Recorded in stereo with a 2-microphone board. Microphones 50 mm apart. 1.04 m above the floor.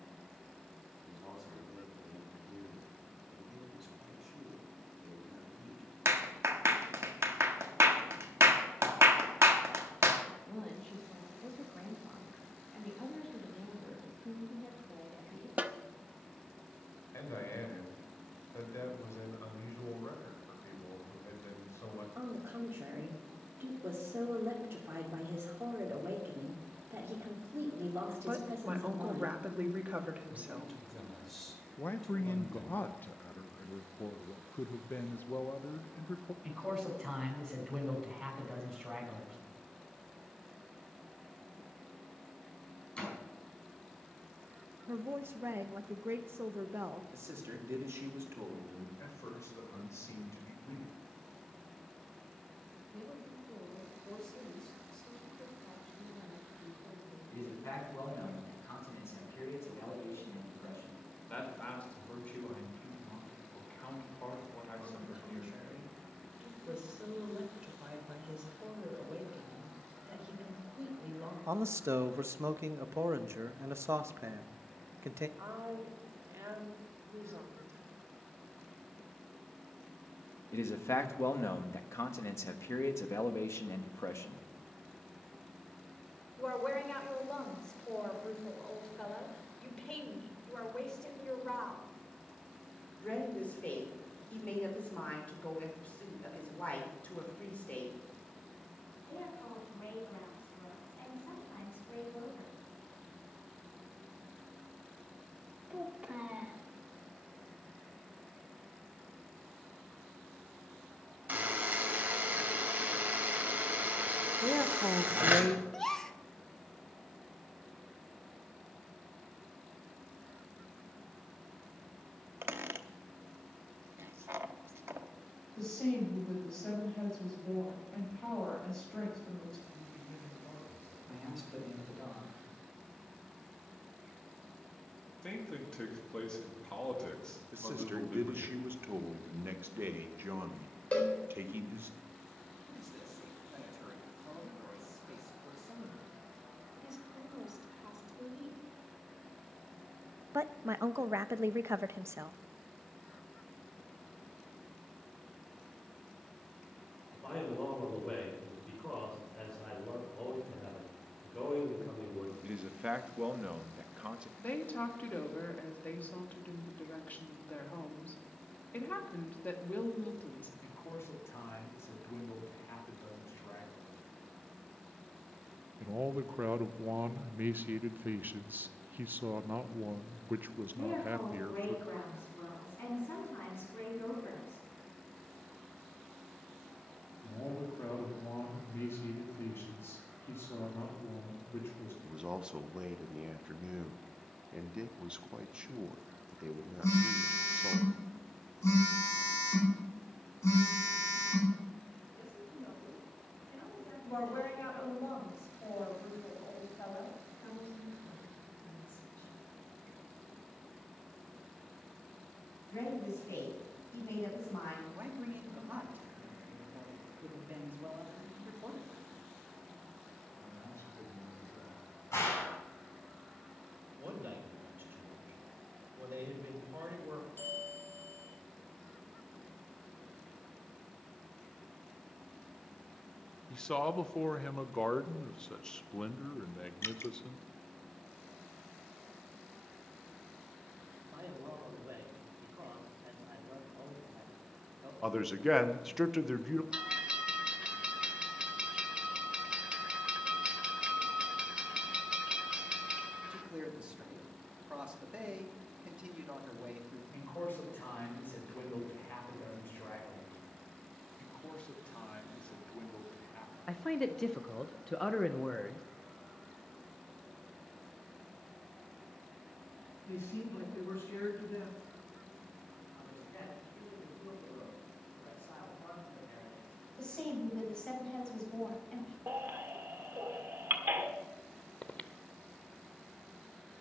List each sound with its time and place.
1.0 s a man speaking: 5° right (ahead or behind), 5.5 m
6.0 s a clap: 70° right (ahead or behind), 1.4 m
10.5 s a woman speaking: 10° left (ahead or behind), 2.0 m
15.6 s a snare drum: 30° right (ahead or behind), 0.7 m
17.1 s a man speaking: 80° left, 3.5 m
22.1 s a woman speaking: 45° right (ahead or behind), 2.5 m
28.3 s a woman speaking: 30° right (ahead or behind), 1.6 m
30.3 s a man speaking: centre (ahead or behind), 4 m
31.8 s a man speaking: 45° left (ahead or behind), 0.6 m
36.4 s a man speaking: 10° left (ahead or behind), 4.5 m
43.0 s a door slam: 20° left (ahead or behind), 5 m
44.9 s a woman speaking: 50° right (ahead or behind), 0.7 m
47.1 s a man speaking: 70° right (ahead or behind), 2 m
49.0 s a man speaking: 85° left, 4 m
52.9 s a woman speaking: 15° left (ahead or behind), 3.5 m
57.3 s a man speaking: 60° left (ahead or behind), 9 m
61.3 s a man speaking: 30° left (ahead or behind), 3.5 m
64.8 s a woman speaking: 20° right (ahead or behind), 4 m
71.5 s a man speaking: 60° right (ahead or behind), 0.7 m
75.4 s a woman speaking: 75° right (ahead or behind), 2.5 m
80.5 s a man speaking: 75° left (ahead or behind), 1.2 m
86.4 s a woman speaking: 15° left (ahead or behind), 3 m
93.0 s a woman speaking: 35° left (ahead or behind), 4 m
99.1 s a woman speaking: 50° left (ahead or behind), 8.5 m
105.7 s a child speaking: 25° right (ahead or behind), 2.0 m
111.3 s a buzzer: 40° right (ahead or behind), 2.5 m
114.4 s a woman speaking: 30° left (ahead or behind), 0.8 m
115.7 s a gasp: 15° left (ahead or behind), 0.7 m
122.4 s a squeak: 60° right (ahead or behind), 0.8 m
125.5 s a woman speaking: 20° left (ahead or behind), 5 m
129.7 s a man speaking: 55° left (ahead or behind), 8 m
131.1 s a man speaking: centre (ahead or behind), 5.5 m
135.2 s a man speaking: 15° left (ahead or behind), 1.9 m
137.5 s a man speaking: 50° right (ahead or behind), 1.2 m
140.9 s a cowbell: 25° left (ahead or behind), 4 m
142.7 s a man speaking: 5° right (ahead or behind), 2.5 m
146.8 s a woman speaking: 15° right (ahead or behind), 3 m
150.3 s a woman speaking: 65° right (ahead or behind), 0.6 m
157.1 s a man speaking: 20° left (ahead or behind), 4 m
162.4 s a man speaking: 20° right (ahead or behind), 1.0 m
164.4 s a woman speaking: 35° left (ahead or behind), 1.8 m
170.6 s a man speaking: 70° left (ahead or behind), 2.5 m
175.8 s a man speaking: 40° right (ahead or behind), 0.6 m
180.8 s a woman speaking: 45° left (ahead or behind), 9.5 m
187.2 s a man speaking: 60° left (ahead or behind), 2 m
192.1 s a man speaking: 20° right (ahead or behind), 0.9 m
196.8 s a phone buzzing: 85° left, 5.5 m
202.1 s a woman speaking: 60° left (ahead or behind), 7 m
204.0 s a woman speaking: 70° left (ahead or behind), 6 m
207.4 s a woman speaking: 45° left (ahead or behind), 7.5 m
212.7 s a woman speaking: 75° left (ahead or behind), 9 m
214.9 s a man speaking: 40° right (ahead or behind), 2.5 m
220.4 s a man speaking: 75° left (ahead or behind), 7 m
222.1 s a gunshot: 75° left (ahead or behind), 9 m
224.0 s a man speaking: 45° right (ahead or behind), 3 m
227.4 s a bell: 45° left (ahead or behind), 9.5 m
233.5 s a man speaking: 20° left (ahead or behind), 0.7 m
236.8 s dripping: 60° left (ahead or behind), 0.8 m
241.0 s a man speaking: 50° right (ahead or behind), 2 m
245.0 s a man speaking: 5° right (ahead or behind), 0.7 m
246.7 s a bell: 20° right (ahead or behind), 1.6 m
253.3 s a man speaking: 25° right (ahead or behind), 2 m
257.1 s a man speaking: 45° left (ahead or behind), 6 m
261.2 s a man speaking: 25° left (ahead or behind), 1.9 m
263.7 s a man speaking: 10° left (ahead or behind), 0.6 m
270.1 s a man speaking: 65° left (ahead or behind), 8.5 m
272.9 s a man speaking: 45° left (ahead or behind), 7.5 m
277.0 s a woman speaking: 20° left (ahead or behind), 5 m
279.3 s a baby crying: 50° right (ahead or behind), 1.8 m
281.8 s breathing: 25° left (ahead or behind), 0.8 m